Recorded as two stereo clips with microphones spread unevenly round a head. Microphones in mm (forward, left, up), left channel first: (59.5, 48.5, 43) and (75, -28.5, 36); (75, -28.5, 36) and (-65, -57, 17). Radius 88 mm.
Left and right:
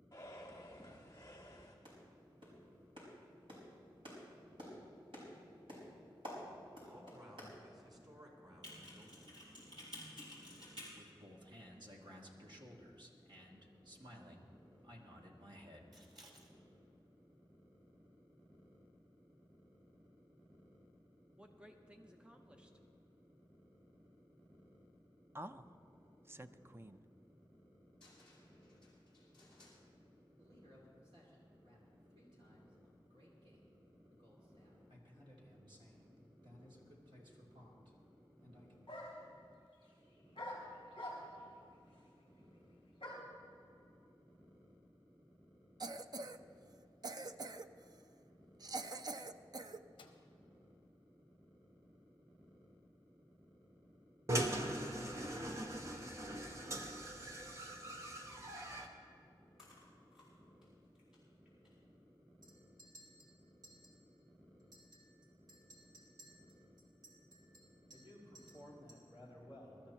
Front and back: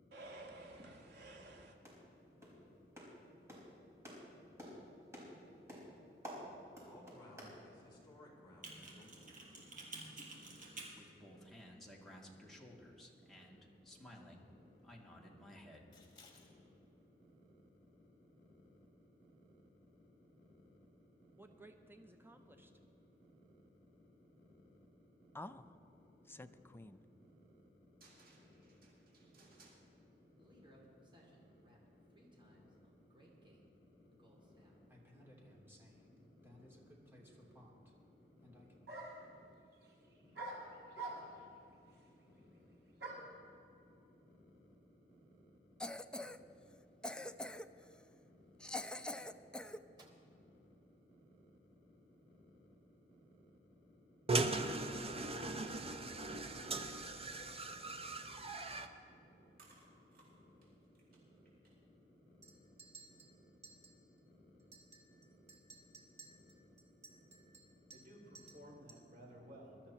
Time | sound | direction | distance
0.1 | breathing | 170° left | 1.1 m
1.9 | a clap | 95° right | 5 m
6.8 | a man speaking | 50° right | 4.5 m
8.6 | typing on a keyboard | 140° right | 4 m
10.9 | a man speaking | 80° right | 2.5 m
15.9 | scissors | 45° right | 2.5 m
21.4 | a woman speaking | 130° right | 0.6 m
25.4 | a woman speaking | 65° right | 0.5 m
28.0 | a cupboard door | 175° right | 2.5 m
30.4 | a man speaking | 110° right | 2.5 m
34.9 | a man speaking | 95° right | 3 m
38.9 | a dog barking | 160° left | 2.5 m
45.8 | a cough | 75° right | 0.7 m
50.0 | a microwave | 125° left | 0.9 m
54.3 | a drill | 130° right | 0.8 m
59.6 | chewing | 165° right | 4 m
62.4 | a clink | 125° right | 2.5 m
67.9 | a man speaking | 150° right | 3.5 m